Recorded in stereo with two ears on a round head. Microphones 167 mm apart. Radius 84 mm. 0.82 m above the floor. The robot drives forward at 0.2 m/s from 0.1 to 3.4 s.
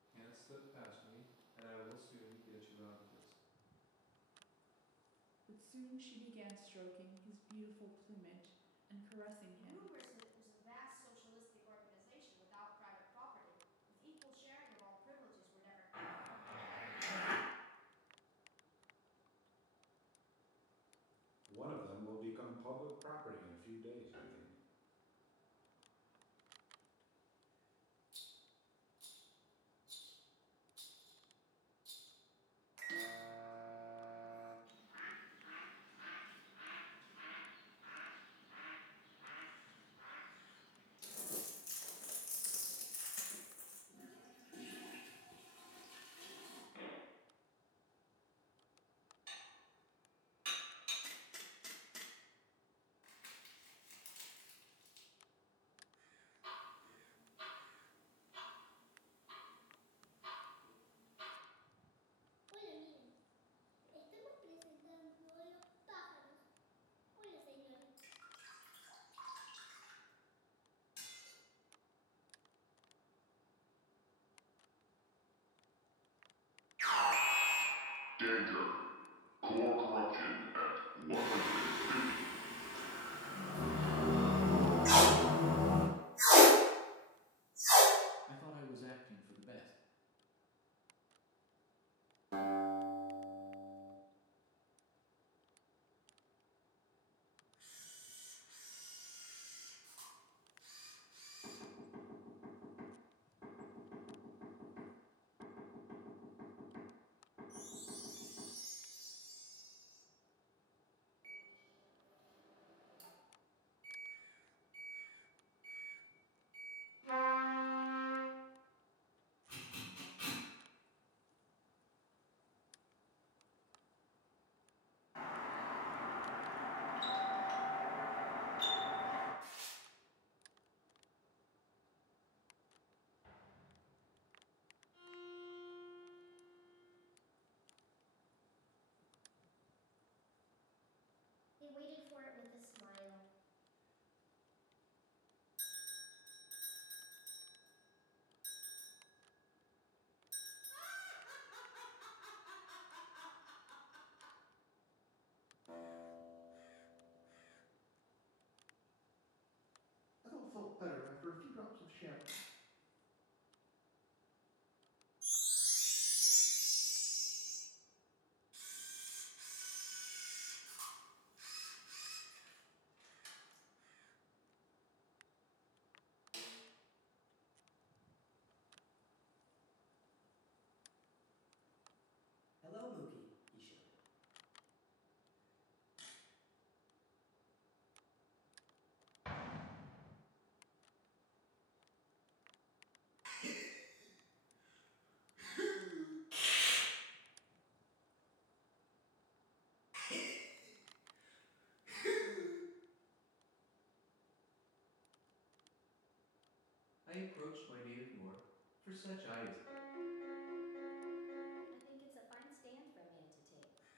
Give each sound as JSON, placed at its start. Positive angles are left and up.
{"t": 0.1, "sound": "a man speaking", "side_deg": 20, "distance_m": 1.3}
{"t": 5.5, "sound": "a woman speaking", "side_deg": -45, "distance_m": 0.6}
{"t": 9.5, "sound": "a woman speaking", "side_deg": -30, "distance_m": 0.9}
{"t": 15.9, "sound": "a zipper", "side_deg": 20, "distance_m": 1.2}
{"t": 21.5, "sound": "a man speaking", "side_deg": -30, "distance_m": 1.0}
{"t": 24.1, "sound": "a piano", "side_deg": -5, "distance_m": 1.0}
{"t": 28.1, "sound": "a rattle", "side_deg": -20, "distance_m": 0.8}
{"t": 32.8, "sound": "a microwave", "side_deg": -60, "distance_m": 0.6}
{"t": 34.6, "sound": "a bird", "side_deg": -35, "distance_m": 1.8}
{"t": 41.0, "sound": "crumpling", "side_deg": 25, "distance_m": 0.9}
{"t": 43.9, "sound": "a toilet flushing", "side_deg": 30, "distance_m": 1.3}
{"t": 46.7, "sound": "a pop", "side_deg": 55, "distance_m": 1.0}
{"t": 49.3, "sound": "dishes clattering", "side_deg": -55, "distance_m": 1.2}
{"t": 51.0, "sound": "a gunshot", "side_deg": -5, "distance_m": 0.6}
{"t": 53.0, "sound": "crumpling", "side_deg": 55, "distance_m": 1.1}
{"t": 56.4, "sound": "ticking", "side_deg": -30, "distance_m": 0.8}
{"t": 62.5, "sound": "a child speaking", "side_deg": -45, "distance_m": 0.9}
{"t": 68.0, "sound": "dripping", "side_deg": -5, "distance_m": 1.7}
{"t": 71.0, "sound": "dishes clattering", "side_deg": 65, "distance_m": 1.0}
{"t": 76.8, "sound": "an alarm", "side_deg": -70, "distance_m": 0.8}
{"t": 81.1, "sound": "singing", "side_deg": -20, "distance_m": 2.0}
{"t": 84.8, "sound": "tape being pulled", "side_deg": -20, "distance_m": 1.9}
{"t": 88.3, "sound": "a man speaking", "side_deg": 15, "distance_m": 0.6}
{"t": 92.3, "sound": "a guitar", "side_deg": -60, "distance_m": 0.7}
{"t": 97.6, "sound": "a camera shutter", "side_deg": -30, "distance_m": 0.6}
{"t": 101.4, "sound": "knocking", "side_deg": -15, "distance_m": 1.9}
{"t": 107.5, "sound": "a chime", "side_deg": -30, "distance_m": 1.9}
{"t": 111.2, "sound": "a microwave", "side_deg": -30, "distance_m": 0.7}
{"t": 117.0, "sound": "a trumpet", "side_deg": 30, "distance_m": 1.3}
{"t": 119.5, "sound": "a zipper", "side_deg": 10, "distance_m": 1.7}
{"t": 125.2, "sound": "a doorbell", "side_deg": 25, "distance_m": 1.1}
{"t": 129.4, "sound": "tearing paper", "side_deg": -35, "distance_m": 0.5}
{"t": 133.2, "sound": "an explosion", "side_deg": 35, "distance_m": 1.2}
{"t": 134.9, "sound": "a violin", "side_deg": 10, "distance_m": 1.2}
{"t": 141.6, "sound": "a woman speaking", "side_deg": -55, "distance_m": 1.8}
{"t": 145.6, "sound": "a bell", "side_deg": -20, "distance_m": 1.3}
{"t": 150.7, "sound": "laughter", "side_deg": 0, "distance_m": 1.6}
{"t": 155.7, "sound": "a guitar", "side_deg": -5, "distance_m": 0.7}
{"t": 160.2, "sound": "a man speaking", "side_deg": -25, "distance_m": 1.4}
{"t": 162.3, "sound": "a camera shutter", "side_deg": 45, "distance_m": 1.1}
{"t": 165.2, "sound": "a chime", "side_deg": -55, "distance_m": 1.3}
{"t": 168.5, "sound": "a camera shutter", "side_deg": -45, "distance_m": 0.7}
{"t": 172.3, "sound": "keys jangling", "side_deg": -50, "distance_m": 1.0}
{"t": 176.3, "sound": "a snare drum", "side_deg": -40, "distance_m": 0.6}
{"t": 182.6, "sound": "a man speaking", "side_deg": 0, "distance_m": 1.2}
{"t": 186.0, "sound": "a camera shutter", "side_deg": 30, "distance_m": 0.7}
{"t": 189.2, "sound": "an explosion", "side_deg": 5, "distance_m": 0.7}
{"t": 193.2, "sound": "a gasp", "side_deg": -70, "distance_m": 0.6}
{"t": 196.3, "sound": "a hiss", "side_deg": 5, "distance_m": 1.2}
{"t": 199.9, "sound": "a gasp", "side_deg": 15, "distance_m": 1.2}
{"t": 207.1, "sound": "a man speaking", "side_deg": 40, "distance_m": 1.0}
{"t": 209.7, "sound": "a piano", "side_deg": 15, "distance_m": 1.4}
{"t": 211.7, "sound": "a woman speaking", "side_deg": 15, "distance_m": 0.6}